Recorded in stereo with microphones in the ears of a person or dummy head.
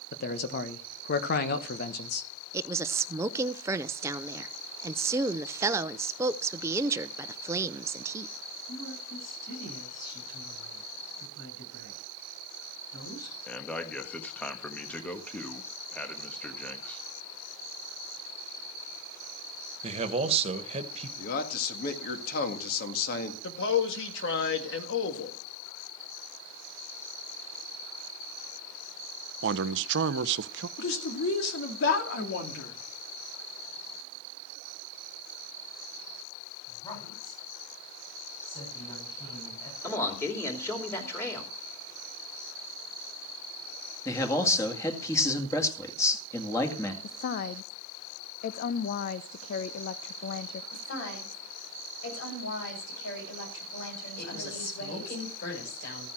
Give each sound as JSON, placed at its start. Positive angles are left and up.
{"t": 0.1, "sound": "a man speaking", "side_deg": 60, "distance_m": 1.3}
{"t": 2.5, "sound": "a woman speaking", "side_deg": -15, "distance_m": 0.6}
{"t": 8.7, "sound": "a woman speaking", "side_deg": 60, "distance_m": 9.0}
{"t": 13.5, "sound": "a man speaking", "side_deg": 5, "distance_m": 1.4}
{"t": 19.8, "sound": "a man speaking", "side_deg": -40, "distance_m": 1.3}
{"t": 21.2, "sound": "a man speaking", "side_deg": 60, "distance_m": 1.8}
{"t": 23.4, "sound": "a man speaking", "side_deg": 75, "distance_m": 2.0}
{"t": 29.4, "sound": "a man speaking", "side_deg": -70, "distance_m": 0.5}
{"t": 30.8, "sound": "a woman speaking", "side_deg": 70, "distance_m": 2.5}
{"t": 36.7, "sound": "a woman speaking", "side_deg": 25, "distance_m": 6.0}
{"t": 39.8, "sound": "a man speaking", "side_deg": 15, "distance_m": 3.0}
{"t": 44.0, "sound": "a man speaking", "side_deg": 20, "distance_m": 2.0}
{"t": 47.0, "sound": "a woman speaking", "side_deg": 60, "distance_m": 0.7}
{"t": 50.7, "sound": "a woman speaking", "side_deg": 65, "distance_m": 7.5}
{"t": 54.2, "sound": "a woman speaking", "side_deg": 60, "distance_m": 6.0}